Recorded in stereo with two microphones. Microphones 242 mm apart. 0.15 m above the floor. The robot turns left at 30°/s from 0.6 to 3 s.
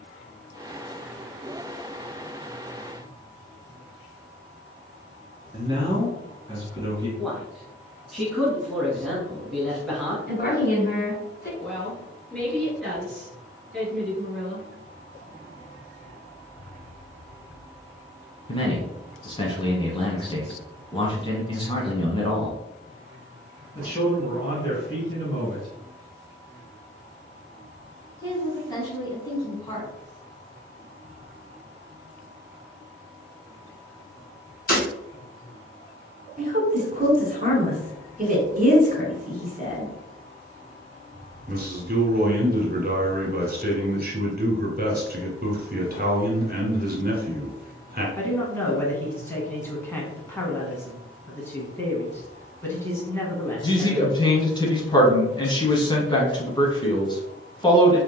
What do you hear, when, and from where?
5.5 s a man speaking: 15° right (ahead or behind), 1.5 m
7.2 s a man speaking: centre (ahead or behind), 1.2 m
10.3 s a woman speaking: 40° left (ahead or behind), 2 m
11.6 s a woman speaking: centre (ahead or behind), 2 m
18.5 s a man speaking: 20° left (ahead or behind), 1.0 m
23.8 s a man speaking: 20° left (ahead or behind), 1.9 m
28.2 s a woman speaking: 15° left (ahead or behind), 1.4 m
34.7 s breaking glass: 40° left (ahead or behind), 1.7 m
36.4 s a woman speaking: 35° right (ahead or behind), 1.5 m
41.5 s a man speaking: 40° right (ahead or behind), 1.3 m
48.2 s a man speaking: 10° left (ahead or behind), 1.1 m
53.6 s a man speaking: 20° left (ahead or behind), 1.1 m